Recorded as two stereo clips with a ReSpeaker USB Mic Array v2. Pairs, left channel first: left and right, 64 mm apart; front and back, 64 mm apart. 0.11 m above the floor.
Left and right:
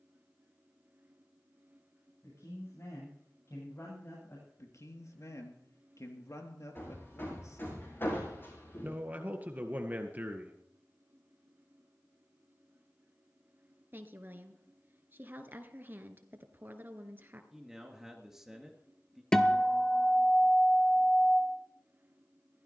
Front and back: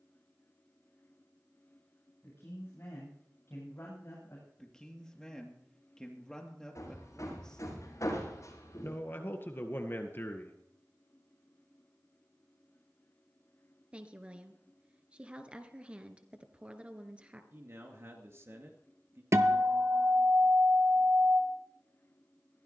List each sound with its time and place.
2.2 s a man speaking: 50° left, 9 m; by 4.5 s 45° left, 9.5 m
4.6 s a man speaking: 80° left, 3 m
6.8 s hammering: 35° left, 9 m
8.8 s a man speaking: 40° right, 1.9 m
13.9 s a woman speaking: 120° right, 1.4 m
17.5 s a man speaking: 170° right, 2 m
19.3 s a guitar: 165° left, 1.0 m